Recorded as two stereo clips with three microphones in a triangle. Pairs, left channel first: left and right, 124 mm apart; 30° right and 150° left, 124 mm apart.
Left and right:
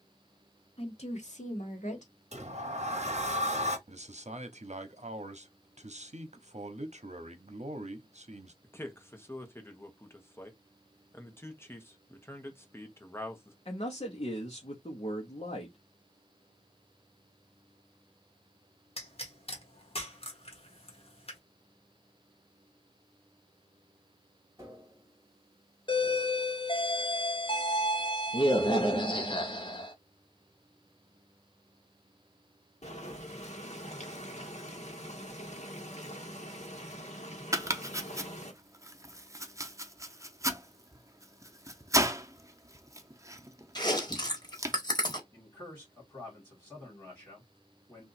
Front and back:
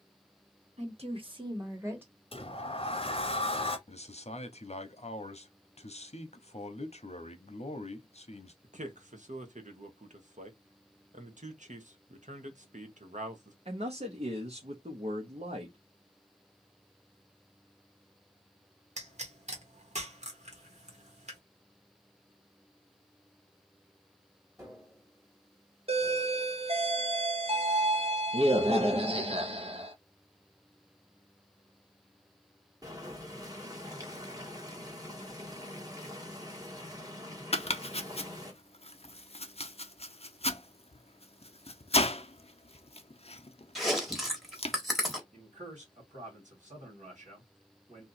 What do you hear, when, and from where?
0.8 s a woman speaking: 125° left, 1.1 m; by 2.1 s 75° left, 1.3 m
2.3 s a sliding door: 70° right, 0.7 m
3.9 s a man speaking: 60° right, 0.7 m
8.6 s a man speaking: 160° left, 0.9 m
13.7 s a man speaking: 125° left, 0.8 m
19.0 s a pop: 130° left, 1.1 m
24.6 s tapping: 150° right, 1.7 m
25.9 s a doorbell: 130° left, 0.8 m
32.8 s boiling: 95° left, 1.0 m
37.5 s chopping: 30° right, 0.6 m
43.8 s chewing: 60° left, 1.2 m
45.3 s a man speaking: 155° left, 1.8 m